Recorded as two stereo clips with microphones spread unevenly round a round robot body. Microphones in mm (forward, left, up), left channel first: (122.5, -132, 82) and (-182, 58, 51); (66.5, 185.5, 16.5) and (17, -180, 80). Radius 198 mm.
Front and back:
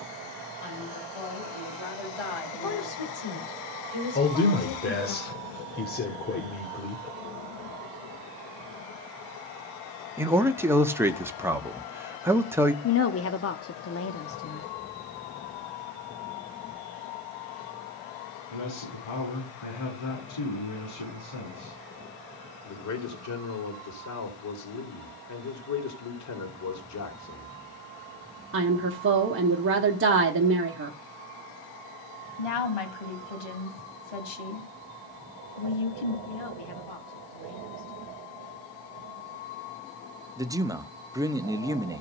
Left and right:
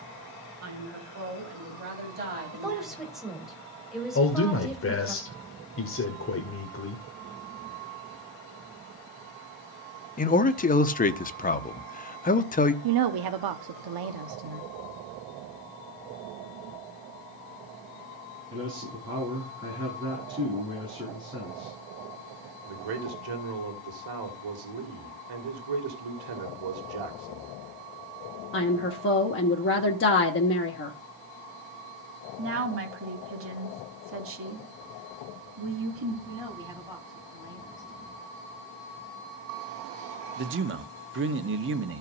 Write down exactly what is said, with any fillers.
I knew a boy who would rather die than Go to marry her. Switzerland. It was I'll do far my different from best, he said quite meekly. In order to illustrate this problem, I will tell you You know we have a box of tomatoes tonight. Yes, superpower. I have that too in a certain sense. The greatest general of the South was Lee, and his greatest lieutenant was Jackson. I am her foe and would rather die than marry her. Now, my pretty pigeons, said she, will you con- You know we have a box of tomatoes tonight. The Duma, brilliantly illuminated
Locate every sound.
0.6 s a woman speaking: 45° right, 3.5 m; by 3.2 s 25° right, 5 m
2.5 s a woman speaking: 5° right, 3.5 m
4.2 s a man speaking: 35° left, 1.9 m
10.2 s a man speaking: 80° left, 0.9 m
12.8 s a woman speaking: 80° right, 0.9 m
18.5 s a man speaking: 20° right, 6.5 m
22.6 s a man speaking: 70° right, 3 m
28.5 s a woman speaking: 115° left, 1.4 m
32.4 s a woman speaking: 40° right, 3.5 m
36.2 s a woman speaking: 15° right, 5.5 m
40.4 s a man speaking: 145° right, 0.8 m